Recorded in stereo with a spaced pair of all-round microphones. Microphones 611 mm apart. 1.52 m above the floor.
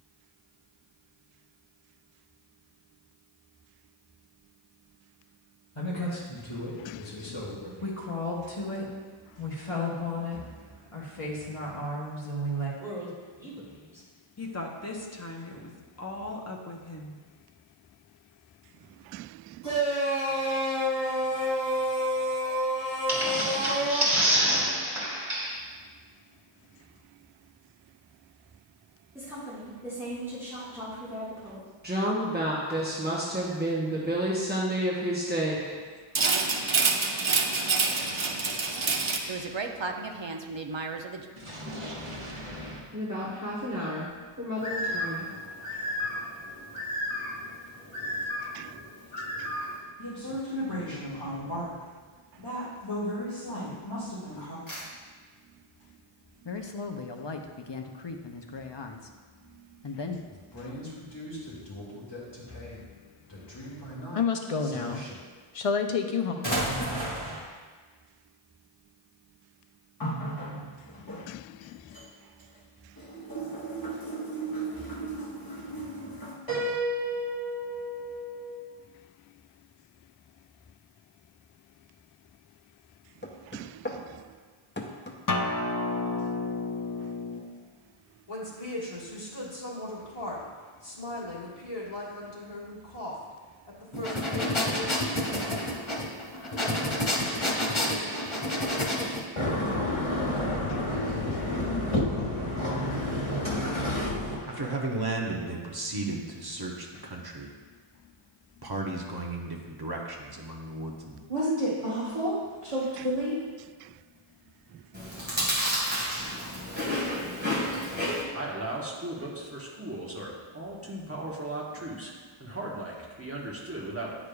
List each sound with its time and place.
5.8 s a man speaking: 50° left (ahead or behind), 1.5 m
7.8 s a woman speaking: 60° left (ahead or behind), 1.1 m
12.8 s a man speaking: 5° right (ahead or behind), 2 m
14.4 s a woman speaking: 25° left (ahead or behind), 0.7 m
19.6 s a shout: 30° left (ahead or behind), 3 m
23.1 s tearing paper: 55° right (ahead or behind), 2 m
29.1 s a woman speaking: 5° right (ahead or behind), 1.6 m
31.8 s a woman speaking: 15° right (ahead or behind), 0.8 m
36.1 s a rattle: 55° right (ahead or behind), 0.6 m
39.3 s a woman speaking: 50° right (ahead or behind), 0.6 m
41.4 s an explosion: 55° right (ahead or behind), 1.1 m
42.9 s a woman speaking: 25° right (ahead or behind), 0.9 m
44.6 s a bird: 35° left (ahead or behind), 2.5 m
50.0 s a woman speaking: 40° left (ahead or behind), 2.0 m
54.7 s a camera shutter: 35° left (ahead or behind), 3 m
56.5 s a man speaking: 45° left (ahead or behind), 0.6 m
60.3 s a man speaking: 40° left (ahead or behind), 2 m
64.2 s a woman speaking: 65° left (ahead or behind), 0.6 m
66.4 s an explosion: 85° left, 2.5 m
70.0 s a running tap: 35° left (ahead or behind), 0.9 m
76.5 s a piano: 60° left (ahead or behind), 2.5 m
83.2 s knocking: 20° left (ahead or behind), 0.5 m
85.3 s a guitar: 35° left (ahead or behind), 0.6 m
88.3 s a woman speaking: 75° left (ahead or behind), 1.7 m
93.9 s breathing: 50° left (ahead or behind), 1.0 m
99.4 s a door slam: 60° left (ahead or behind), 1.4 m
104.5 s a man speaking: 40° right (ahead or behind), 0.7 m
111.3 s a woman speaking: 60° right (ahead or behind), 1.1 m
114.9 s chewing: 15° right (ahead or behind), 1.6 m
118.3 s a man speaking: 20° right (ahead or behind), 1.1 m